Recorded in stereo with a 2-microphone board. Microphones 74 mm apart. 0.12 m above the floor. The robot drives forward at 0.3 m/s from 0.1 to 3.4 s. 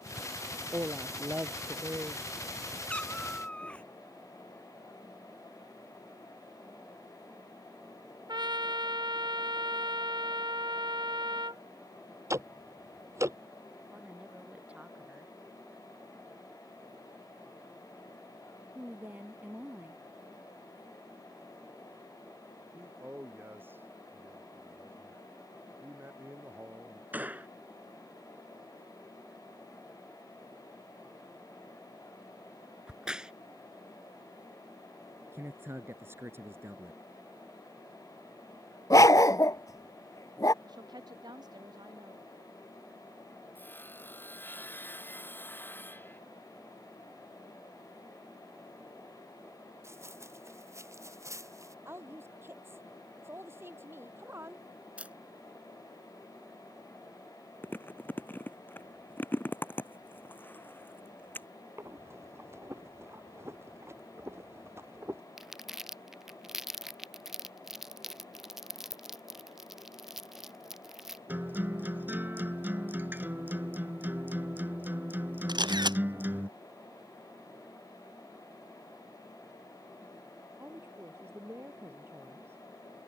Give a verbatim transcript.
Olaf loves the birds. Who then am I? Oh, yes. He met me in the hall. Kenneth tugged at the skirts of his doublet. She'll catch it downstairs, I know. I'll use kits. It's all the same to me. Come on. Is the mayor coming, Charles?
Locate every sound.
0.7 s a woman speaking: 40° right (ahead or behind); by 2.2 s 35° right (ahead or behind)
2.9 s a cat meowing: 15° left (ahead or behind)
8.3 s a trumpet: 85° right
12.3 s ticking: 45° right (ahead or behind)
13.9 s a woman speaking: 15° right (ahead or behind)
18.8 s a woman speaking: 20° right (ahead or behind)
22.7 s a man speaking: 30° right (ahead or behind)
27.1 s a gunshot: 25° right (ahead or behind)
32.9 s a crack: 10° right (ahead or behind)
35.3 s a man speaking: 35° right (ahead or behind)
38.9 s a dog barking: 50° left (ahead or behind)
40.6 s a woman speaking: 70° right (ahead or behind)
43.5 s sawing: 30° left (ahead or behind)
49.8 s running footsteps: 40° right (ahead or behind); by 51.8 s 45° right (ahead or behind)
51.9 s a woman speaking: 35° right (ahead or behind)
55.0 s a camera shutter: 20° right (ahead or behind)
57.6 s chewing: 25° left (ahead or behind)
61.8 s breathing: 35° right (ahead or behind)
65.4 s crumpling: 5° right (ahead or behind)
71.3 s a guitar: 30° right (ahead or behind)
75.5 s a camera shutter: 85° right
80.6 s a woman speaking: 35° right (ahead or behind)